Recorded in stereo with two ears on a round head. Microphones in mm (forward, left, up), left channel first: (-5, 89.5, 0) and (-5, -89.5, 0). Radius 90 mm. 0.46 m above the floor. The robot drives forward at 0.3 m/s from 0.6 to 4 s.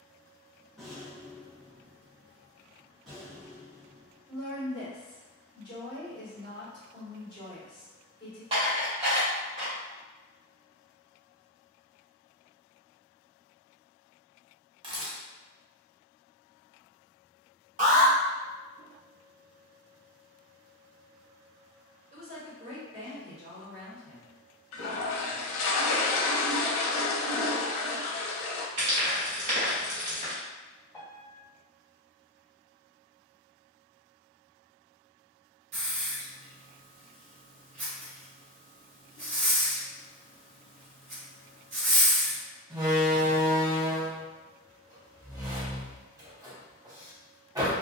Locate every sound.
0.8 s a rattle: centre (ahead or behind), 1.1 m
4.3 s a woman speaking: 25° left (ahead or behind), 1.6 m
8.5 s dishes clattering: 30° right (ahead or behind), 1.1 m
14.8 s a camera shutter: 25° right (ahead or behind), 0.8 m
17.8 s an alarm: 35° right (ahead or behind), 0.9 m
22.1 s a woman speaking: 35° right (ahead or behind), 1.3 m
24.7 s a toilet flushing: 75° left (ahead or behind), 0.5 m
28.8 s frying: 35° right (ahead or behind), 1.7 m
30.9 s a piano: 10° left (ahead or behind), 1.6 m
35.7 s a hiss: 35° right (ahead or behind), 1.5 m
42.7 s a door slam: 20° right (ahead or behind), 0.8 m